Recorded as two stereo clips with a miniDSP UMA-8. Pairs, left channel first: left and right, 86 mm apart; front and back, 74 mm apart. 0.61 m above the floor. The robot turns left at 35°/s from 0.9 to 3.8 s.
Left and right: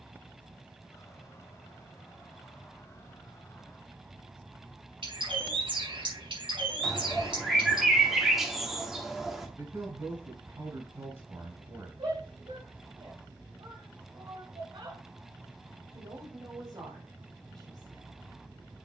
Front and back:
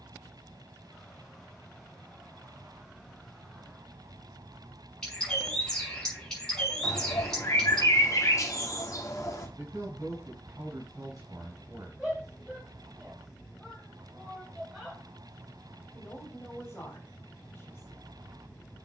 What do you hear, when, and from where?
5.0 s a bird: 80° right, 4 m
6.8 s a bird: 5° right, 1.5 m
9.6 s a man speaking: 145° right, 3 m
12.0 s a shout: 95° right, 3 m
15.9 s a woman speaking: 65° right, 3.5 m